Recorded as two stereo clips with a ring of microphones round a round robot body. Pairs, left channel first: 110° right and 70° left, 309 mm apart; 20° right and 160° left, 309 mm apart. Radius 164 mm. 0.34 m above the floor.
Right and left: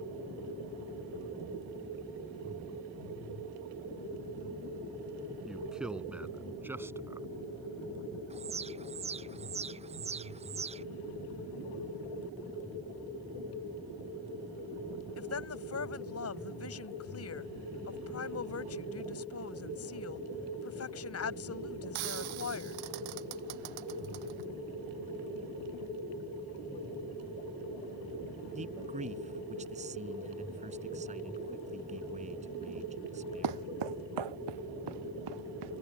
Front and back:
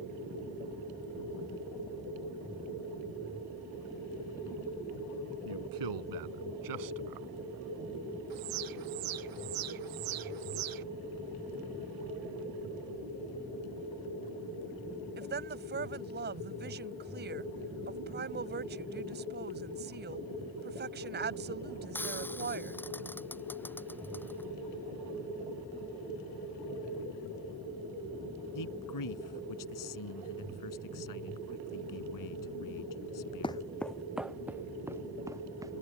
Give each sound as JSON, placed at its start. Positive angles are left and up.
{"t": 5.5, "sound": "a man speaking", "azimuth_deg": 155}
{"t": 8.3, "sound": "an alarm", "azimuth_deg": 140}
{"t": 15.2, "sound": "a woman speaking", "azimuth_deg": -150}
{"t": 21.9, "sound": "frying", "azimuth_deg": 60}
{"t": 28.6, "sound": "a man speaking", "azimuth_deg": 0}
{"t": 33.4, "sound": "footsteps", "azimuth_deg": 50}